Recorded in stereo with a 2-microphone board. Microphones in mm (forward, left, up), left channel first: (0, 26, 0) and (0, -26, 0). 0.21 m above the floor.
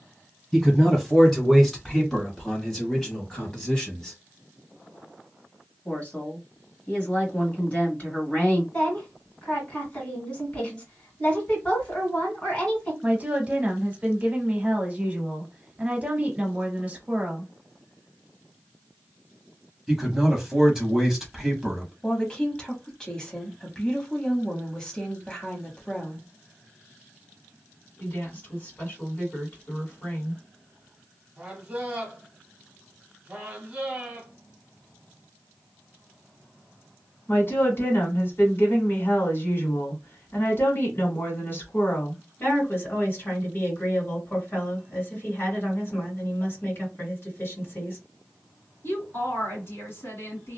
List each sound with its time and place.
0.5 s a man speaking: 5° right (ahead or behind), 1.6 m; by 4.2 s 10° left (ahead or behind), 1.6 m
5.8 s a woman speaking: 25° left (ahead or behind), 1.4 m
8.7 s a woman speaking: 25° left (ahead or behind), 1.8 m
13.0 s a woman speaking: 30° right (ahead or behind), 1.0 m
19.9 s a man speaking: 5° right (ahead or behind), 1.0 m
22.0 s a woman speaking: 15° left (ahead or behind), 1.0 m
28.0 s a woman speaking: 35° left (ahead or behind), 1.9 m
31.4 s a man speaking: 15° right (ahead or behind), 1.1 m
37.3 s a woman speaking: 45° left (ahead or behind), 1.5 m
42.4 s a woman speaking: 50° left (ahead or behind), 1.9 m
48.8 s a woman speaking: 50° left (ahead or behind), 1.8 m